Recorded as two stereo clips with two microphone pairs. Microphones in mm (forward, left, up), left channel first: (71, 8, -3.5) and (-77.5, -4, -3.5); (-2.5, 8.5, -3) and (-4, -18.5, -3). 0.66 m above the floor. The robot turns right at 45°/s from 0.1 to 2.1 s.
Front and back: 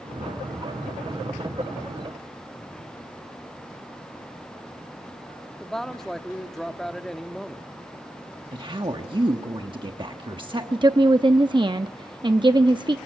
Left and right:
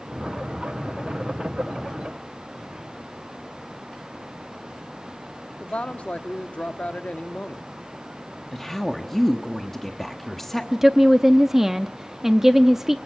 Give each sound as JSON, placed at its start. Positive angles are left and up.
{"t": 5.6, "sound": "a woman speaking", "azimuth_deg": 90, "distance_m": 0.9}
{"t": 8.5, "sound": "a woman speaking", "azimuth_deg": 160, "distance_m": 1.3}
{"t": 10.7, "sound": "a woman speaking", "azimuth_deg": -155, "distance_m": 0.6}